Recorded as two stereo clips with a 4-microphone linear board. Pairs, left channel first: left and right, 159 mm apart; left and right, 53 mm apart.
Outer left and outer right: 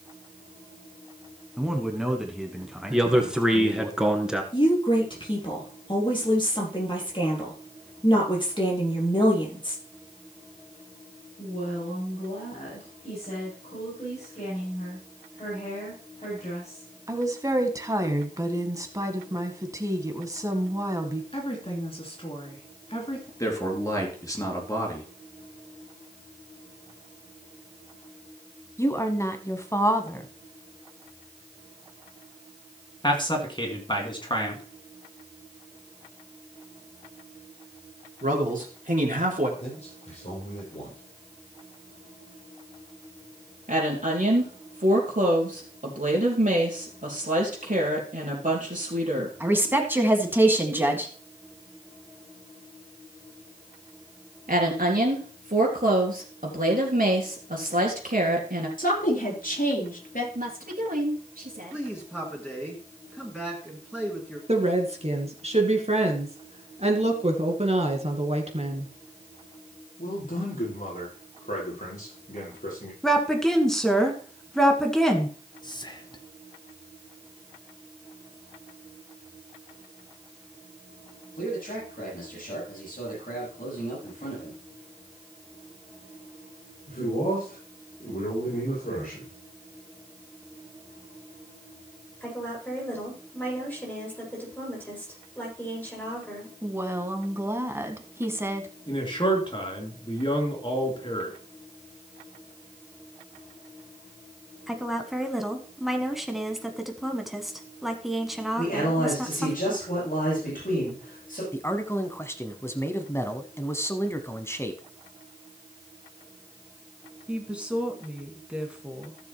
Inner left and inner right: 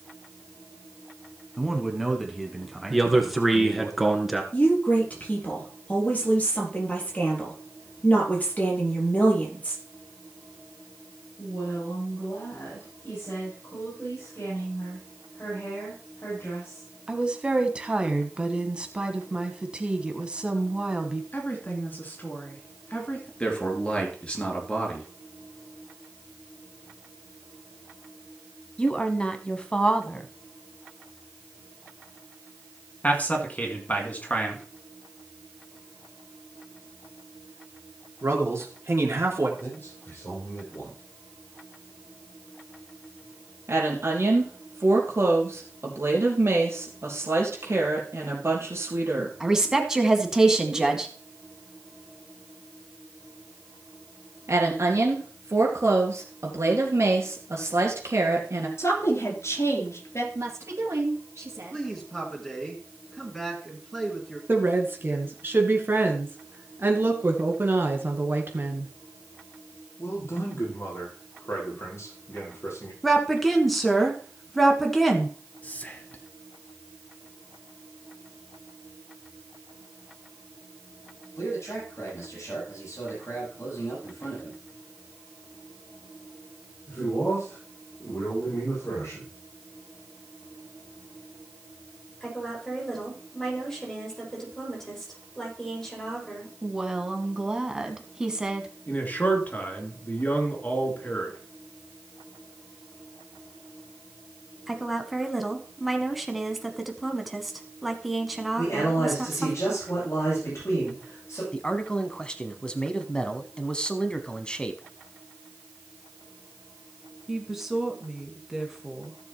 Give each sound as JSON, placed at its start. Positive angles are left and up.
{"t": 1.6, "sound": "a man speaking", "side_deg": -5, "distance_m": 1.3}
{"t": 2.9, "sound": "a man speaking", "side_deg": -5, "distance_m": 1.9}
{"t": 4.5, "sound": "a woman speaking", "side_deg": 30, "distance_m": 3.5}
{"t": 11.4, "sound": "a woman speaking", "side_deg": 45, "distance_m": 8.5}
{"t": 17.1, "sound": "a woman speaking", "side_deg": -20, "distance_m": 1.3}
{"t": 21.3, "sound": "a woman speaking", "side_deg": 35, "distance_m": 2.5}
{"t": 23.4, "sound": "a man speaking", "side_deg": 20, "distance_m": 3.0}
{"t": 28.8, "sound": "a woman speaking", "side_deg": 20, "distance_m": 1.1}
{"t": 33.0, "sound": "a man speaking", "side_deg": 30, "distance_m": 2.0}
{"t": 38.2, "sound": "a man speaking", "side_deg": -60, "distance_m": 3.0}
{"t": 39.6, "sound": "a man speaking", "side_deg": 45, "distance_m": 6.5}
{"t": 43.7, "sound": "a woman speaking", "side_deg": -55, "distance_m": 4.0}
{"t": 49.4, "sound": "a woman speaking", "side_deg": -15, "distance_m": 1.7}
{"t": 54.5, "sound": "a woman speaking", "side_deg": -60, "distance_m": 3.0}
{"t": 58.8, "sound": "a woman speaking", "side_deg": 65, "distance_m": 3.0}
{"t": 60.4, "sound": "a woman speaking", "side_deg": -65, "distance_m": 3.0}
{"t": 61.7, "sound": "a man speaking", "side_deg": -5, "distance_m": 2.5}
{"t": 64.5, "sound": "a woman speaking", "side_deg": -40, "distance_m": 2.0}
{"t": 70.0, "sound": "a man speaking", "side_deg": 60, "distance_m": 5.0}
{"t": 73.0, "sound": "a woman speaking", "side_deg": 5, "distance_m": 1.9}
{"t": 75.6, "sound": "whispering", "side_deg": 30, "distance_m": 1.1}
{"t": 81.4, "sound": "a man speaking", "side_deg": 60, "distance_m": 8.0}
{"t": 86.9, "sound": "a man speaking", "side_deg": 55, "distance_m": 7.0}
{"t": 92.2, "sound": "a woman speaking", "side_deg": 10, "distance_m": 6.0}
{"t": 96.6, "sound": "a woman speaking", "side_deg": -15, "distance_m": 1.5}
{"t": 98.9, "sound": "a man speaking", "side_deg": 30, "distance_m": 2.5}
{"t": 104.7, "sound": "a woman speaking", "side_deg": 0, "distance_m": 1.4}
{"t": 108.6, "sound": "a man speaking", "side_deg": 60, "distance_m": 8.5}
{"t": 111.5, "sound": "a man speaking", "side_deg": 15, "distance_m": 1.0}
{"t": 117.3, "sound": "a woman speaking", "side_deg": -10, "distance_m": 1.9}